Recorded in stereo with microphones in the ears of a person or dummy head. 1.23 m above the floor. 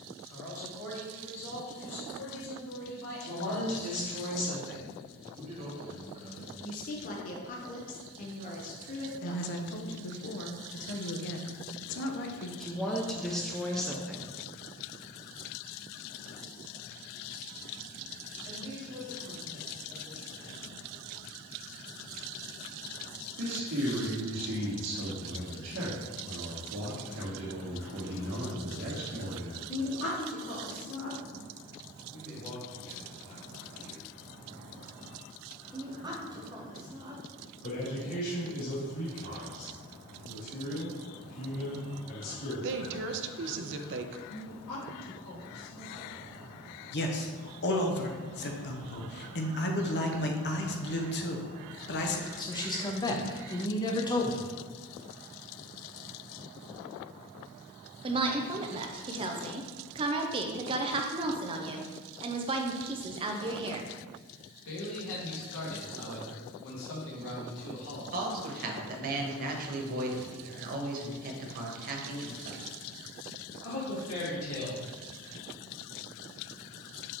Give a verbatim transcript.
Or else, according to the result, you support his authority by one is destroying something. You speak like the apocalypse, and you are as true as God. As I told you before, I'll tell you again. It's not right for you. You wanted to destroy something. This theory received something of a check when our clock counted over twenty-nine the next morning. You ought to call it love. You can walk again. You ought to call it love. But education is of three kinds: material, human, and spiritual. They'd tear us to pieces if they could. Yes, all over, said Uncle. And I would like my eyes blue too. But I said, so she's come back, and you never told me. When my informant left, he tells me, Comrade Big had got a half Nelson on you, and was biting the pieces out of your ear. Barely had he started, however, when something brought him to a halt. Falls would have it that man is naturally void of fear and always intent upon attacking himself. How about the fairy tale?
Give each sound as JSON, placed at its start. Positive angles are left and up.
{"t": 0.3, "sound": "a man speaking", "side_deg": 80, "distance_m": 3.0}
{"t": 3.2, "sound": "a woman speaking", "side_deg": 60, "distance_m": 2.5}
{"t": 5.2, "sound": "a man speaking", "side_deg": -35, "distance_m": 2.5}
{"t": 6.6, "sound": "a woman speaking", "side_deg": 40, "distance_m": 0.7}
{"t": 9.2, "sound": "a woman speaking", "side_deg": 60, "distance_m": 0.8}
{"t": 12.6, "sound": "a woman speaking", "side_deg": 0, "distance_m": 0.6}
{"t": 18.4, "sound": "a woman speaking", "side_deg": -35, "distance_m": 2.0}
{"t": 23.4, "sound": "a man speaking", "side_deg": -65, "distance_m": 1.7}
{"t": 29.7, "sound": "a woman speaking", "side_deg": 55, "distance_m": 2.0}
{"t": 32.1, "sound": "a man speaking", "side_deg": 35, "distance_m": 1.9}
{"t": 35.7, "sound": "a woman speaking", "side_deg": -20, "distance_m": 1.1}
{"t": 37.6, "sound": "a man speaking", "side_deg": 50, "distance_m": 2.5}
{"t": 42.6, "sound": "a woman speaking", "side_deg": -65, "distance_m": 0.6}
{"t": 44.3, "sound": "a woman speaking", "side_deg": 90, "distance_m": 1.9}
{"t": 46.9, "sound": "a man speaking", "side_deg": 50, "distance_m": 0.9}
{"t": 52.4, "sound": "a man speaking", "side_deg": 25, "distance_m": 0.8}
{"t": 58.0, "sound": "a woman speaking", "side_deg": -25, "distance_m": 0.5}
{"t": 64.7, "sound": "a man speaking", "side_deg": 75, "distance_m": 1.6}
{"t": 68.1, "sound": "a man speaking", "side_deg": -50, "distance_m": 1.3}
{"t": 73.6, "sound": "a man speaking", "side_deg": 80, "distance_m": 2.5}